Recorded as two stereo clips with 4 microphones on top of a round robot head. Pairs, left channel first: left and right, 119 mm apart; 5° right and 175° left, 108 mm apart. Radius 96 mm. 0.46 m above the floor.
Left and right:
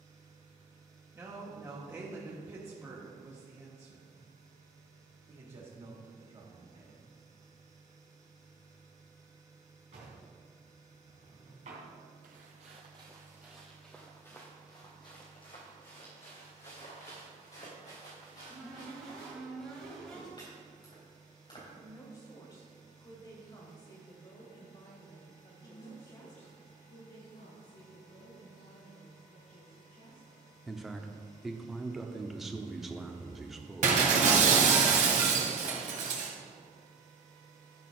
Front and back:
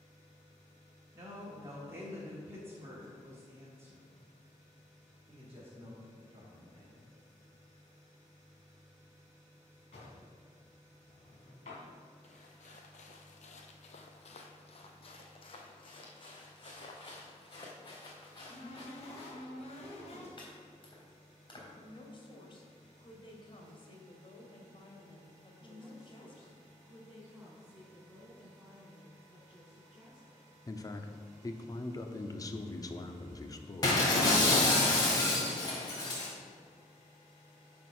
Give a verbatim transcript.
No, no, they lived in Pittsburgh was the answer. He had just milked the drum No source could they come save the gold and firewood of Joseph Jasper? Could they come save the gold and firewood of Joseph Jasper? In fact, he climbed up into Sylvie's lap as he spoke.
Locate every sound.
1.1 s a woman speaking: 135° right, 1.5 m
5.3 s a man speaking: 120° right, 1.9 m
9.9 s a drawer: 45° right, 1.9 m
12.2 s footsteps: 55° right, 0.9 m; by 19.3 s 45° left, 3.5 m
18.3 s a cupboard door: straight ahead, 3 m
20.4 s chopping: 35° left, 4 m
21.8 s a woman speaking: 30° left, 2.5 m
25.6 s a woman speaking: 95° left, 3.5 m
30.7 s a man speaking: 5° right, 0.8 m
33.8 s breaking glass: 65° right, 1.8 m